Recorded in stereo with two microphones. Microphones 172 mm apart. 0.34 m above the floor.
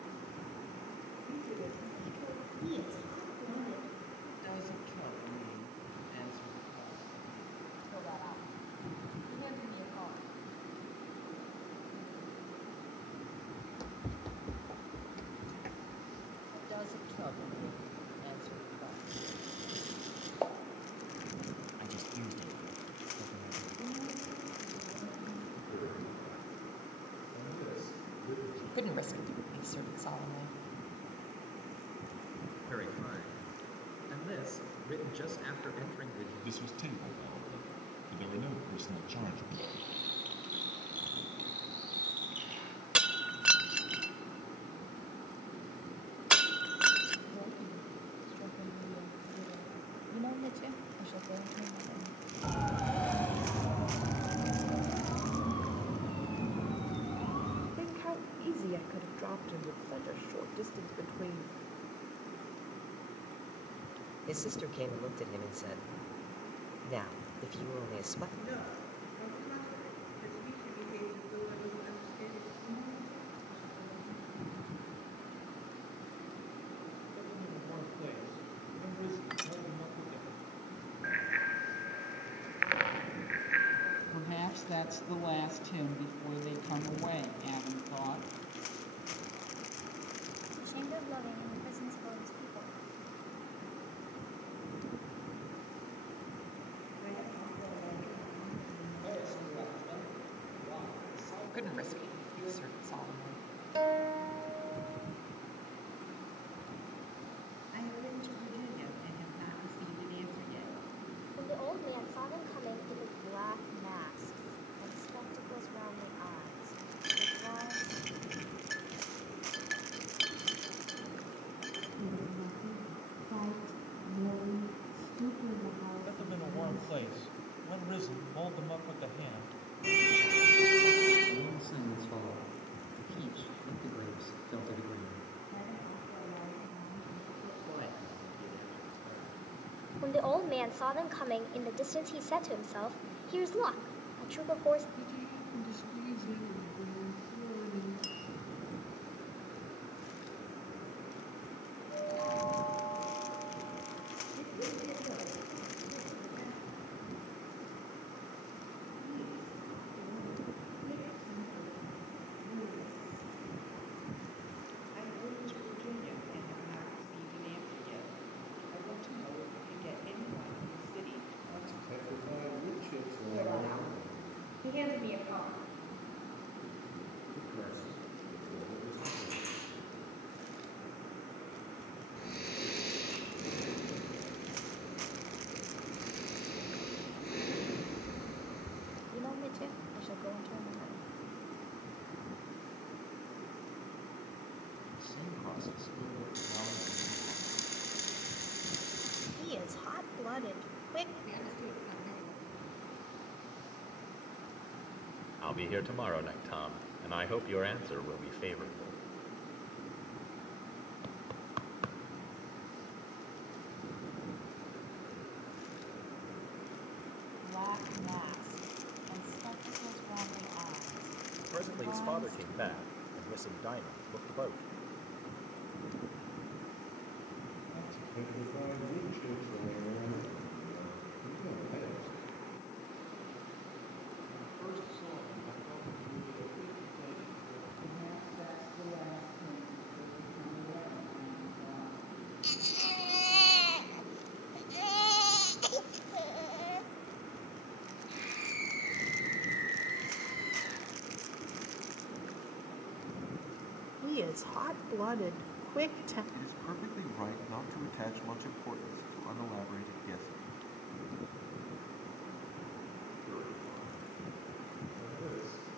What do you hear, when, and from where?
1.2 s a woman speaking: 45° right (ahead or behind), 8 m; by 2.5 s 50° right (ahead or behind), 8.5 m
2.6 s a woman speaking: 35° right (ahead or behind), 6.5 m
4.2 s a woman speaking: 60° left (ahead or behind), 2.5 m
7.9 s a woman speaking: 25° left (ahead or behind), 2.5 m
13.6 s running footsteps: 30° left (ahead or behind), 1.1 m; by 16.3 s 80° right, 1.7 m
16.5 s a woman speaking: 30° right (ahead or behind), 1.5 m
19.0 s crumpling: 45° right (ahead or behind), 4 m
20.4 s a pop: 10° left (ahead or behind), 1.1 m
21.8 s a man speaking: 55° right (ahead or behind), 1.9 m
23.8 s a woman speaking: centre (ahead or behind), 6 m
25.7 s a man speaking: 75° left (ahead or behind), 9.5 m
28.8 s a woman speaking: 35° left (ahead or behind), 1.9 m
32.7 s a man speaking: 5° left (ahead or behind), 4 m
36.4 s a man speaking: 50° right (ahead or behind), 2.5 m
39.5 s cutlery clinking: 50° right (ahead or behind), 5.5 m
43.0 s breaking glass: 5° right (ahead or behind), 0.5 m
47.3 s a woman speaking: 35° left (ahead or behind), 1.8 m
50.1 s a woman speaking: 50° right (ahead or behind), 1.3 m
52.4 s a siren: centre (ahead or behind), 3 m; by 57.7 s 35° left (ahead or behind), 5.5 m
57.8 s a woman speaking: 15° right (ahead or behind), 0.9 m
64.3 s a man speaking: 5° right (ahead or behind), 1.2 m
68.4 s a woman speaking: 70° left (ahead or behind), 6 m
72.6 s a woman speaking: 70° right (ahead or behind), 9 m
77.2 s a man speaking: 45° right (ahead or behind), 6 m
79.3 s crushing: 5° right (ahead or behind), 0.8 m
81.0 s a bicycle bell: 10° right (ahead or behind), 4 m
84.1 s a woman speaking: 45° left (ahead or behind), 2.0 m
90.6 s a woman speaking: 15° right (ahead or behind), 1.3 m
97.0 s a woman speaking: 70° left (ahead or behind), 7.5 m
99.0 s a man speaking: centre (ahead or behind), 10 m
101.5 s a woman speaking: 5° left (ahead or behind), 1.5 m
103.8 s a guitar: 25° right (ahead or behind), 1.5 m
107.7 s a woman speaking: 55° right (ahead or behind), 3.5 m
111.4 s a woman speaking: 25° left (ahead or behind), 1.1 m
113.2 s a woman speaking: 20° right (ahead or behind), 1.0 m
117.0 s a clink: centre (ahead or behind), 1.3 m
122.0 s a woman speaking: 50° right (ahead or behind), 2 m
126.1 s a man speaking: 35° left (ahead or behind), 2 m
129.8 s a car horn: 35° right (ahead or behind), 9.5 m
131.3 s a man speaking: 30° left (ahead or behind), 6 m
135.5 s a woman speaking: 65° left (ahead or behind), 2.5 m
137.3 s a man speaking: 45° right (ahead or behind), 4 m
140.0 s a woman speaking: 5° right (ahead or behind), 1.0 m
145.0 s a woman speaking: 60° left (ahead or behind), 3.5 m
148.0 s tapping: 50° left (ahead or behind), 1.8 m
151.9 s a chime: 70° left (ahead or behind), 5 m
154.4 s a woman speaking: 45° left (ahead or behind), 5 m
159.0 s a woman speaking: 50° right (ahead or behind), 5 m
164.9 s a woman speaking: centre (ahead or behind), 7 m
171.4 s a man speaking: 60° right (ahead or behind), 7.5 m
173.3 s a woman speaking: 65° right (ahead or behind), 6.5 m
177.3 s a man speaking: 15° left (ahead or behind), 5 m
179.0 s a rattle: 35° right (ahead or behind), 9 m
182.2 s breathing: 65° left (ahead or behind), 4 m
189.1 s a woman speaking: 5° right (ahead or behind), 1.5 m
195.0 s a man speaking: 30° left (ahead or behind), 3 m
196.3 s frying: 70° left (ahead or behind), 4 m
199.4 s a woman speaking: centre (ahead or behind), 1.4 m
201.2 s a woman speaking: 55° left (ahead or behind), 3.5 m
205.4 s a man speaking: 5° left (ahead or behind), 1.1 m
211.0 s knocking: 35° right (ahead or behind), 0.8 m
217.4 s a woman speaking: 30° right (ahead or behind), 2.5 m
221.4 s a man speaking: 15° right (ahead or behind), 0.8 m
227.7 s a man speaking: 80° left, 8 m
234.3 s a man speaking: 5° right (ahead or behind), 10 m
237.8 s a woman speaking: 15° right (ahead or behind), 7.5 m
242.4 s a baby crying: 35° left (ahead or behind), 0.7 m
248.1 s a scream: 35° left (ahead or behind), 6.5 m
254.0 s a woman speaking: 15° right (ahead or behind), 0.9 m
256.3 s a man speaking: 15° left (ahead or behind), 1.9 m
263.3 s a man speaking: 25° right (ahead or behind), 10 m